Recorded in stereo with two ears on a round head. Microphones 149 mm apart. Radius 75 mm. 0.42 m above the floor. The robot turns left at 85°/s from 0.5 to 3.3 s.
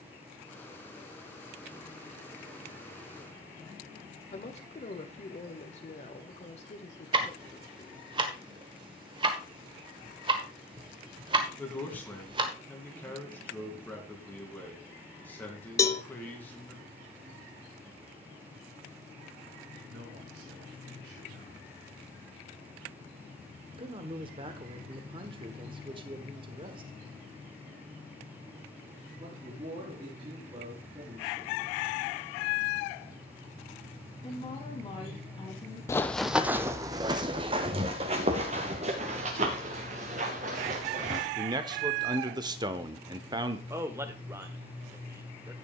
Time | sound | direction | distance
4.3 | a woman speaking | 40° left (ahead or behind) | 1.2 m
7.1 | ticking | 30° right (ahead or behind) | 1.6 m
11.6 | a man speaking | 10° left (ahead or behind) | 3.5 m
15.8 | a cowbell | 20° left (ahead or behind) | 0.6 m
19.9 | a man speaking | 75° right (ahead or behind) | 6 m
23.8 | a man speaking | 30° right (ahead or behind) | 1.3 m
29.2 | a man speaking | 30° right (ahead or behind) | 4 m
34.2 | a woman speaking | 35° left (ahead or behind) | 3.5 m
35.9 | running footsteps | 15° left (ahead or behind) | 0.6 m
41.4 | a man speaking | 25° right (ahead or behind) | 0.9 m
43.7 | a man speaking | 15° right (ahead or behind) | 1.0 m